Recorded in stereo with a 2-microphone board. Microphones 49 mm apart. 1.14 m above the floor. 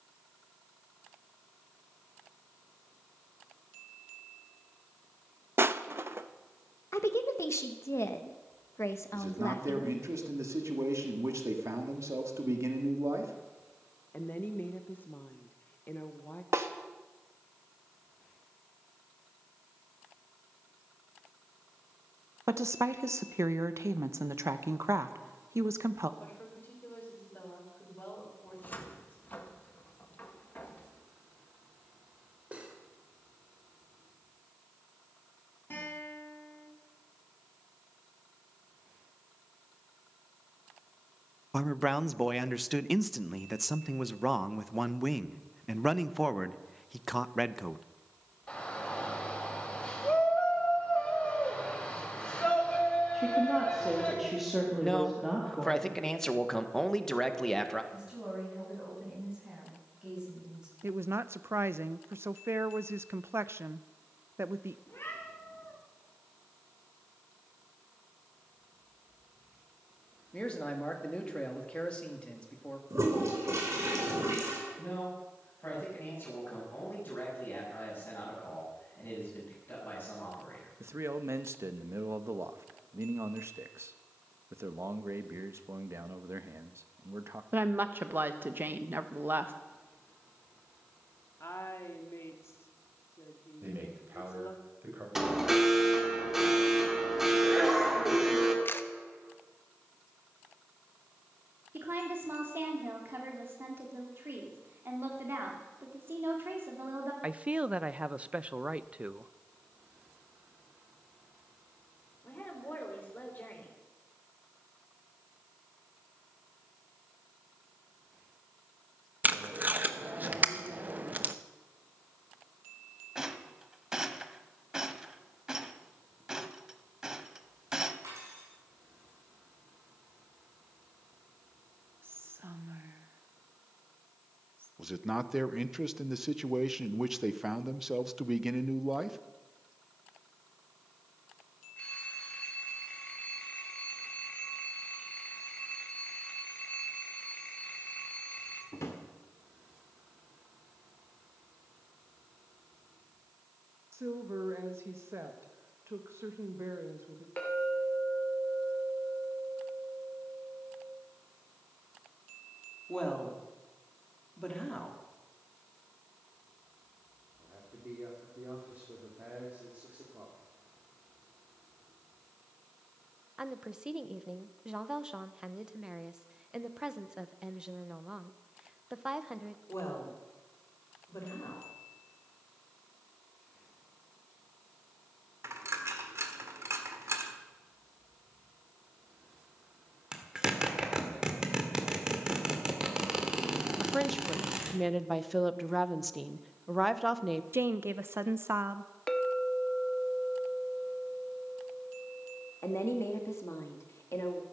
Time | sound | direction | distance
5.6 | crushing | 55° right (ahead or behind) | 0.6 m
6.9 | a woman speaking | 70° left (ahead or behind) | 1.0 m
9.1 | a man speaking | 80° right | 1.8 m
14.1 | a woman speaking | 40° left (ahead or behind) | 1.1 m
16.5 | a snare drum | 65° right (ahead or behind) | 1.1 m
22.5 | a woman speaking | 75° right (ahead or behind) | 0.9 m
26.2 | a woman speaking | 35° left (ahead or behind) | 4 m
28.5 | a cupboard door | 35° left (ahead or behind) | 1.4 m
32.5 | cutlery clinking | 30° right (ahead or behind) | 3 m
35.7 | a guitar | 50° left (ahead or behind) | 5.5 m
41.5 | a man speaking | centre (ahead or behind) | 0.6 m
48.5 | a shout | 20° left (ahead or behind) | 6 m
53.1 | a woman speaking | 5° right (ahead or behind) | 2 m
54.8 | a man speaking | 10° left (ahead or behind) | 1.3 m
57.9 | a woman speaking | 20° right (ahead or behind) | 9.5 m
60.8 | a woman speaking | 60° right (ahead or behind) | 0.5 m
64.9 | a cat meowing | 55° left (ahead or behind) | 4.5 m
70.3 | a man speaking | 25° left (ahead or behind) | 2.5 m
72.9 | a toilet flushing | 85° right | 4.5 m
74.8 | a man speaking | 35° left (ahead or behind) | 6.5 m
80.8 | a man speaking | 65° right (ahead or behind) | 1.0 m
87.5 | a woman speaking | 45° right (ahead or behind) | 1.1 m
91.4 | a woman speaking | 65° left (ahead or behind) | 2 m
93.6 | a man speaking | 50° right (ahead or behind) | 5 m
95.2 | an alarm | 10° right (ahead or behind) | 2.5 m
98.7 | a camera shutter | 50° left (ahead or behind) | 0.8 m
101.7 | a woman speaking | 50° right (ahead or behind) | 3 m
107.2 | a man speaking | 25° right (ahead or behind) | 0.6 m
112.2 | a woman speaking | 40° left (ahead or behind) | 3.5 m
119.2 | tape being pulled | 40° right (ahead or behind) | 0.9 m
123.2 | a rattle | 10° right (ahead or behind) | 1.1 m
128.0 | cutlery clinking | 75° right (ahead or behind) | 6.5 m
132.0 | whispering | 50° right (ahead or behind) | 0.9 m
134.8 | a man speaking | 10° right (ahead or behind) | 0.7 m
141.8 | a phone ringing | 25° left (ahead or behind) | 3.5 m
148.7 | a drawer | 80° left | 2.0 m
153.9 | a woman speaking | 65° right (ahead or behind) | 1.7 m
157.4 | a clink | 30° left (ahead or behind) | 3 m
162.9 | a woman speaking | 20° left (ahead or behind) | 3 m
167.4 | a man speaking | 40° right (ahead or behind) | 3 m
173.4 | a woman speaking | 15° right (ahead or behind) | 0.9 m
179.7 | a woman speaking | 90° left | 4 m
185.4 | a dropped coin | 70° right (ahead or behind) | 1.6 m
190.1 | a zipper | 15° right (ahead or behind) | 1.9 m
193.8 | a woman speaking | centre (ahead or behind) | 0.8 m
197.5 | a woman speaking | 55° right (ahead or behind) | 0.6 m
199.1 | a clink | 15° left (ahead or behind) | 0.8 m
202.6 | a woman speaking | 70° left (ahead or behind) | 2 m